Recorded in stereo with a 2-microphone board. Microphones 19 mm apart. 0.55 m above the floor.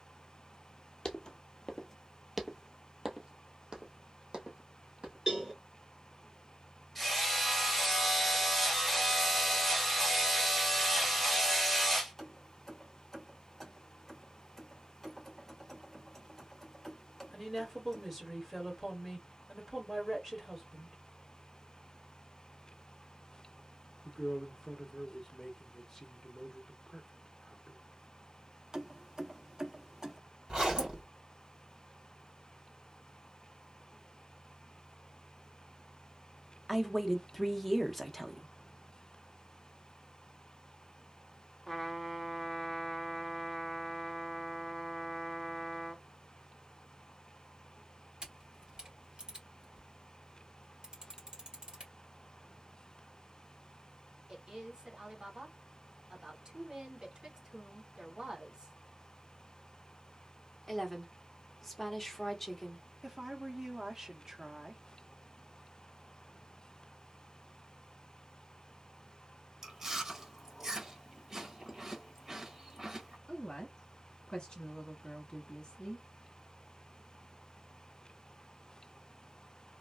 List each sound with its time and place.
1.1 s footsteps: 40° left (ahead or behind), 0.9 m; by 5.2 s 60° right (ahead or behind), 1.9 m
5.3 s a cowbell: 35° right (ahead or behind), 2.0 m
7.0 s hammering: 5° left (ahead or behind), 1.4 m
12.2 s keys jangling: 5° left (ahead or behind), 1.1 m
17.3 s a woman speaking: 5° right (ahead or behind), 1.7 m
24.1 s a man speaking: 20° left (ahead or behind), 0.7 m
28.7 s keys jangling: 30° right (ahead or behind), 0.6 m
30.5 s a zipper: 50° right (ahead or behind), 2 m
36.7 s a woman speaking: 5° left (ahead or behind), 0.6 m
41.7 s a trumpet: 20° left (ahead or behind), 0.9 m
48.2 s a camera shutter: 45° right (ahead or behind), 1.7 m
54.3 s a woman speaking: 45° right (ahead or behind), 2 m
60.7 s a woman speaking: 10° left (ahead or behind), 1.1 m
63.0 s a woman speaking: 20° right (ahead or behind), 0.7 m
69.6 s chewing: 25° right (ahead or behind), 0.9 m
73.3 s a woman speaking: 40° left (ahead or behind), 1.0 m